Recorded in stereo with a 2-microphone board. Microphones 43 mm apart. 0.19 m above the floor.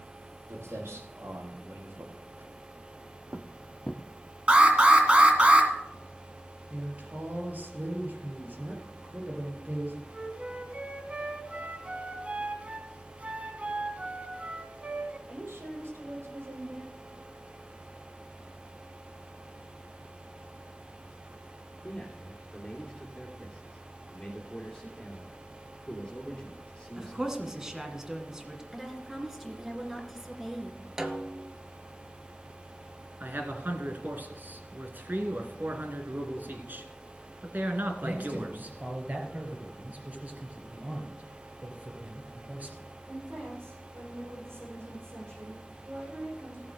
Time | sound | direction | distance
0.5 | footsteps | 85° right | 5 m
4.5 | an alarm | 30° right (ahead or behind) | 1.9 m
6.7 | a woman speaking | 45° right (ahead or behind) | 4 m
10.1 | a flute | 35° right (ahead or behind) | 1.4 m
15.3 | a woman speaking | 75° right (ahead or behind) | 6 m
21.8 | a man speaking | 15° left (ahead or behind) | 2.5 m
27.0 | a woman speaking | 15° right (ahead or behind) | 1.9 m
28.7 | a woman speaking | 10° right (ahead or behind) | 2 m
31.0 | a snare drum | 15° right (ahead or behind) | 1.0 m
33.2 | a man speaking | 50° right (ahead or behind) | 2 m
38.0 | a man speaking | 40° right (ahead or behind) | 3.5 m
43.1 | a woman speaking | 65° right (ahead or behind) | 8.5 m